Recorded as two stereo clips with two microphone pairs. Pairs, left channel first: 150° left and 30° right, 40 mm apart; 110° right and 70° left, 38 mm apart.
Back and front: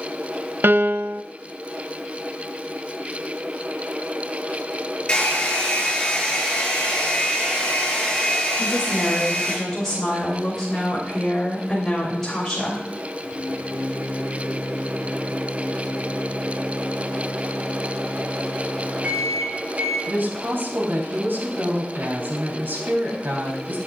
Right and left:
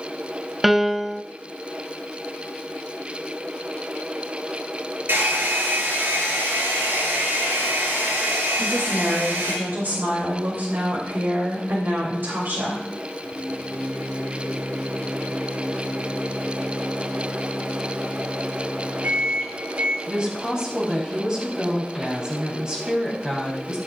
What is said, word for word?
As Mary, a gentle smile, looked now at Pierre and now at Natasha. It is possible that he was fulfilling as and that the Spirit God is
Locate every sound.
0.6 s a piano: 15° right, 0.6 m
5.1 s a hair dryer: 80° left, 5 m
8.6 s a woman speaking: 75° left, 2.5 m
13.2 s a microwave: 25° left, 6 m
20.1 s a woman speaking: 5° right, 4 m